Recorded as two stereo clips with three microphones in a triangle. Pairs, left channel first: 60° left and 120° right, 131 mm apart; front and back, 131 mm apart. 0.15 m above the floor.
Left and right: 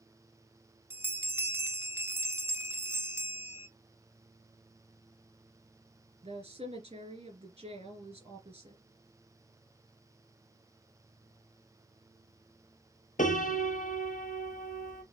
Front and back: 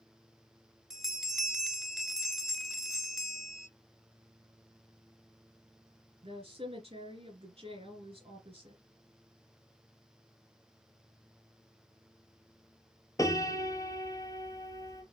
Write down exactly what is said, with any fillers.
The cemetery of the jail is opposite.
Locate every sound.
0.9 s a bell: 100° right, 0.8 m
6.2 s a woman speaking: 155° right, 2.5 m
13.2 s a piano: 65° left, 0.8 m